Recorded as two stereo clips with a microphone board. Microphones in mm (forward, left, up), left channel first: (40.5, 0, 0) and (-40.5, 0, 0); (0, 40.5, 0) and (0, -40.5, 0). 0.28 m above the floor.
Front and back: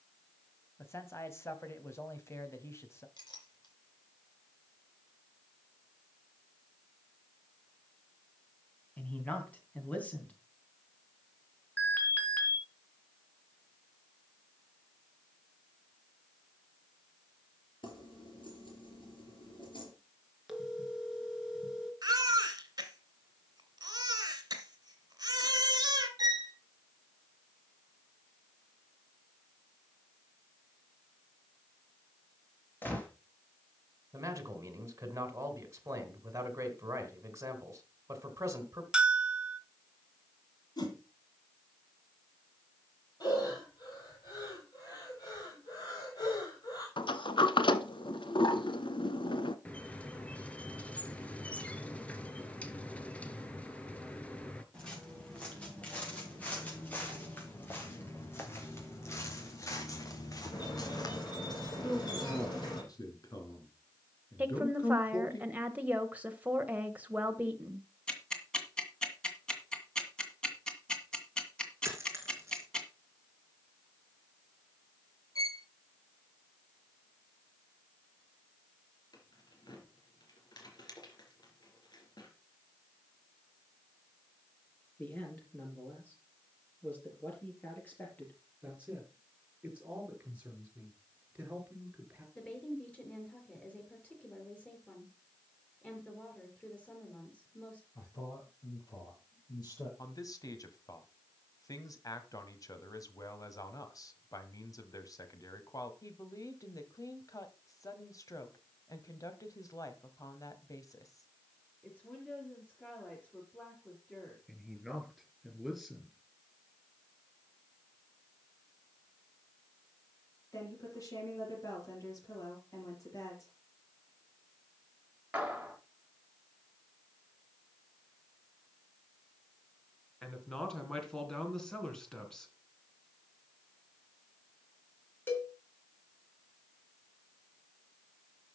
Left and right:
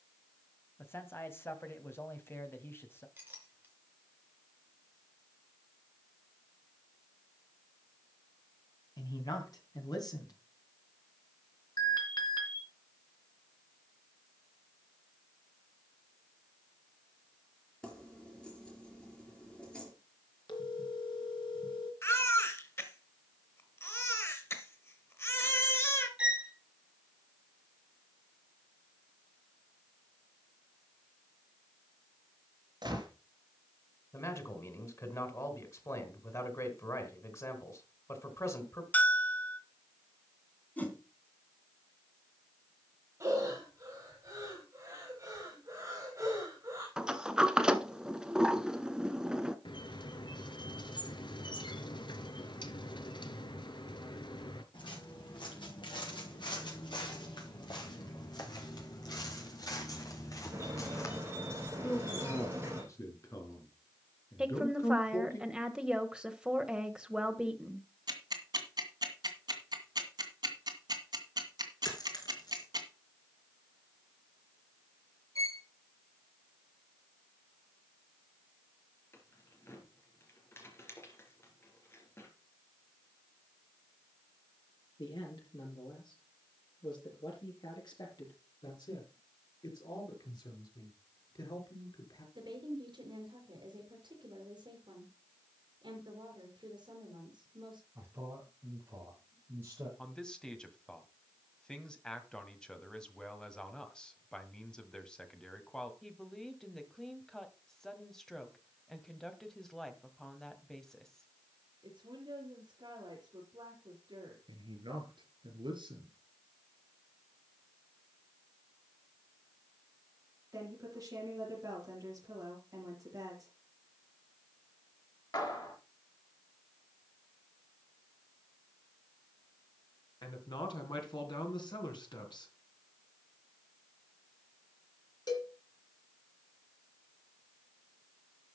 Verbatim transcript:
But since I had suffered it, it was only fair that he should suffer. And he knocked and listened. The magical meanings could not all be explained without a great variety of examples, but for present purpose. Take from the fire and add the yolks of four eggs well beaten. The end, nonetheless, was that what he had expected. That's it. It's all that concerns me. To help you to pack. The bathing beach at Nantucket is a particularly safe one, and the water through the summer months most. I thought and thought instead. On this stage of thought, things act on each other as well as on us by means of their secondary quality. He believed in the clean-cut, sudden stroke and conducted his life upon that basis. Its windows and skylights were black with dirt. And he knocked and listened. Then he put the chamois leather belt under his pillow and went to bed. And if not, I might fall down the cellar steps.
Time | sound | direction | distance
0.8 | a man speaking | 40° left | 1.4 m
3.2 | a clink | 25° right | 3.5 m
9.0 | a man speaking | 70° left | 3 m
11.8 | an alarm | 70° left | 3 m
17.8 | keys jangling | 10° left | 4 m
20.5 | a phone ringing | 95° left | 2.5 m
22.0 | a baby crying | 145° left | 2 m
26.2 | a violin | 165° right | 1.4 m
32.8 | a gunshot | 65° right | 3.5 m
34.1 | a man speaking | 130° left | 3 m
38.9 | a bell | 115° left | 0.7 m
40.8 | a whoosh | 20° left | 2.5 m
43.2 | breathing | 40° right | 7 m
47.0 | a sliding door | 10° right | 0.9 m
49.6 | a squeak | 75° left | 1.2 m
54.7 | footsteps | 80° left | 5 m
60.5 | a squeak | 35° right | 5.5 m
61.8 | a man speaking | 40° left | 3.5 m
64.4 | a woman speaking | 155° right | 1.0 m
68.1 | ticking | 80° right | 2 m
71.8 | a dropped coin | 120° left | 5 m
75.3 | a violin | 45° left | 0.9 m
79.1 | keys jangling | 30° left | 3 m
85.0 | a man speaking | 70° left | 5.5 m
88.6 | a man speaking | 110° left | 5 m
92.3 | a woman speaking | 75° right | 5 m
98.0 | a man speaking | 30° right | 6 m
100.0 | a man speaking | 15° left | 1.7 m
106.0 | a woman speaking | 10° left | 1.8 m
111.8 | a woman speaking | 70° right | 5 m
114.5 | a man speaking | 90° right | 4 m
120.5 | a woman speaking | 50° right | 5.5 m
125.3 | a clap | 105° left | 4 m
130.2 | a man speaking | 80° left | 3 m
135.3 | a cowbell | 65° left | 2.5 m